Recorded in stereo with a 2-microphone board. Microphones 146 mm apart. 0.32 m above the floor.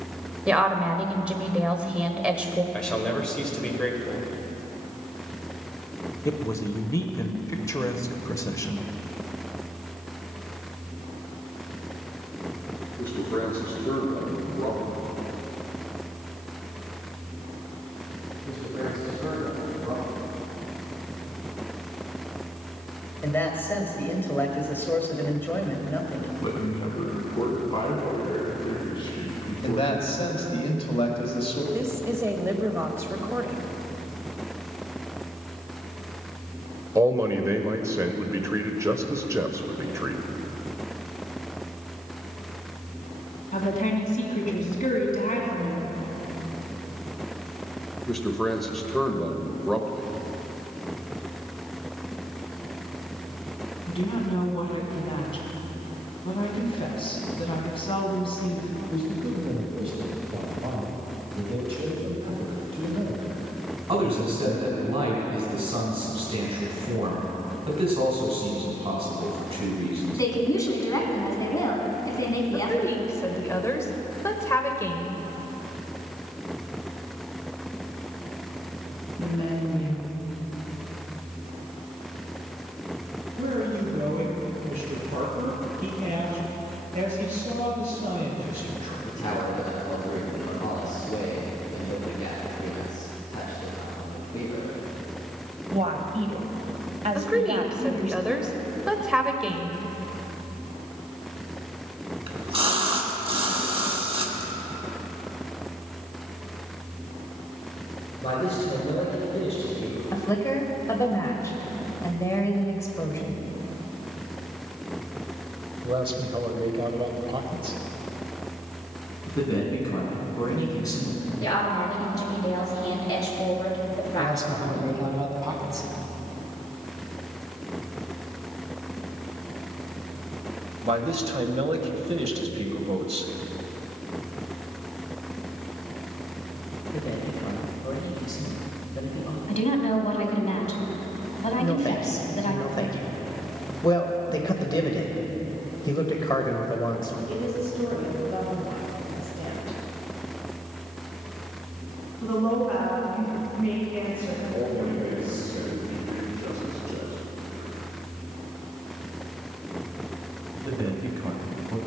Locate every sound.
0.5 s a woman speaking: 10° right (ahead or behind), 1.0 m
2.7 s a man speaking: 5° left (ahead or behind), 1.3 m
6.2 s a man speaking: 20° left (ahead or behind), 0.8 m
13.0 s a man speaking: 15° left (ahead or behind), 5 m
18.4 s a man speaking: 25° right (ahead or behind), 3.5 m
23.2 s a man speaking: 15° left (ahead or behind), 1.5 m
26.4 s a man speaking: 35° left (ahead or behind), 3 m
29.6 s a man speaking: 45° left (ahead or behind), 1.8 m
31.7 s a woman speaking: 20° right (ahead or behind), 1.0 m
37.0 s a man speaking: 20° right (ahead or behind), 0.9 m
43.5 s a woman speaking: 65° left (ahead or behind), 2.5 m
48.1 s a man speaking: centre (ahead or behind), 1.0 m
53.9 s a woman speaking: 40° left (ahead or behind), 2.5 m
58.8 s a man speaking: 40° right (ahead or behind), 1.9 m
63.9 s a man speaking: 40° right (ahead or behind), 2 m
70.2 s a woman speaking: 25° left (ahead or behind), 2.5 m
72.5 s a woman speaking: 20° left (ahead or behind), 1.1 m
79.2 s a woman speaking: 35° right (ahead or behind), 3 m
83.4 s a man speaking: 55° right (ahead or behind), 4.5 m
89.0 s a man speaking: 30° left (ahead or behind), 2.5 m
95.7 s a woman speaking: 50° right (ahead or behind), 1.4 m
97.2 s a woman speaking: 5° right (ahead or behind), 1.2 m
102.3 s a splash: 40° right (ahead or behind), 1.5 m
108.2 s a man speaking: 40° left (ahead or behind), 4 m
110.1 s a woman speaking: 20° left (ahead or behind), 1.6 m
115.8 s a man speaking: 35° right (ahead or behind), 1.0 m
119.3 s a man speaking: 25° left (ahead or behind), 3.5 m
121.4 s a woman speaking: 25° left (ahead or behind), 4.5 m
124.2 s a man speaking: 25° right (ahead or behind), 2.5 m
130.8 s a man speaking: 45° right (ahead or behind), 1.2 m
136.8 s a man speaking: 30° left (ahead or behind), 1.7 m
139.5 s a woman speaking: 55° left (ahead or behind), 2 m
141.6 s a man speaking: 30° left (ahead or behind), 1.1 m
147.3 s a woman speaking: 45° right (ahead or behind), 5 m
152.2 s a woman speaking: 10° right (ahead or behind), 3.5 m
154.5 s a man speaking: 55° right (ahead or behind), 5.5 m
160.5 s a man speaking: 30° right (ahead or behind), 1.9 m